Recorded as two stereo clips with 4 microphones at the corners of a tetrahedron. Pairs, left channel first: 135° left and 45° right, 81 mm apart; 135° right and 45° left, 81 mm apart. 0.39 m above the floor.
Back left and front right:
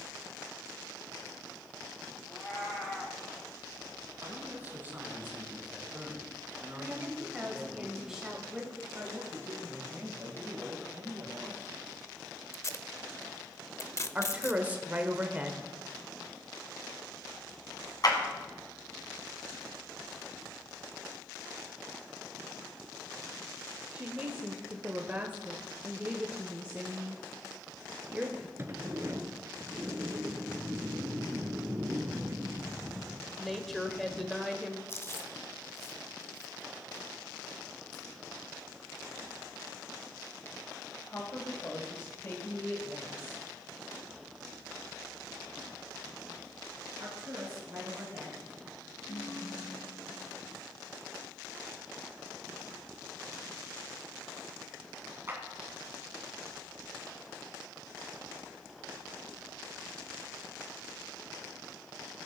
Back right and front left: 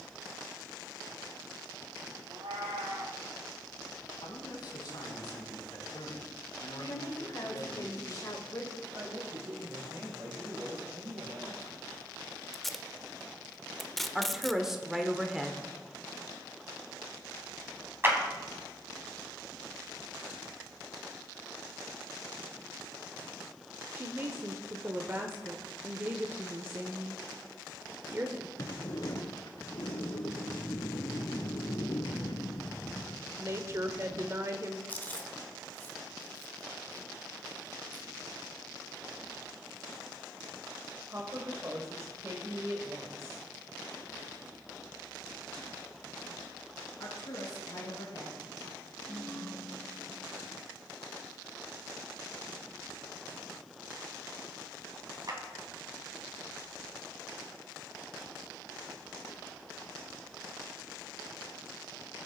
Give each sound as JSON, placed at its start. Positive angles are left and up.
{"t": 2.3, "sound": "a cat meowing", "azimuth_deg": 60, "distance_m": 4.0}
{"t": 4.2, "sound": "a man speaking", "azimuth_deg": -110, "distance_m": 4.0}
{"t": 6.9, "sound": "a woman speaking", "azimuth_deg": -125, "distance_m": 2.0}
{"t": 8.9, "sound": "a man speaking", "azimuth_deg": 5, "distance_m": 2.5}
{"t": 12.5, "sound": "tape being pulled", "azimuth_deg": 135, "distance_m": 0.6}
{"t": 14.2, "sound": "a woman speaking", "azimuth_deg": -30, "distance_m": 0.9}
{"t": 18.0, "sound": "a clap", "azimuth_deg": 105, "distance_m": 2.0}
{"t": 23.9, "sound": "a woman speaking", "azimuth_deg": 5, "distance_m": 1.0}
{"t": 28.6, "sound": "a sliding door", "azimuth_deg": -100, "distance_m": 1.0}
{"t": 33.4, "sound": "a woman speaking", "azimuth_deg": 45, "distance_m": 1.1}
{"t": 34.9, "sound": "chewing", "azimuth_deg": 170, "distance_m": 1.1}
{"t": 41.1, "sound": "a woman speaking", "azimuth_deg": 90, "distance_m": 1.6}
{"t": 47.0, "sound": "a woman speaking", "azimuth_deg": -100, "distance_m": 3.5}
{"t": 49.1, "sound": "a ringtone", "azimuth_deg": 160, "distance_m": 3.0}
{"t": 55.3, "sound": "a clap", "azimuth_deg": 10, "distance_m": 2.5}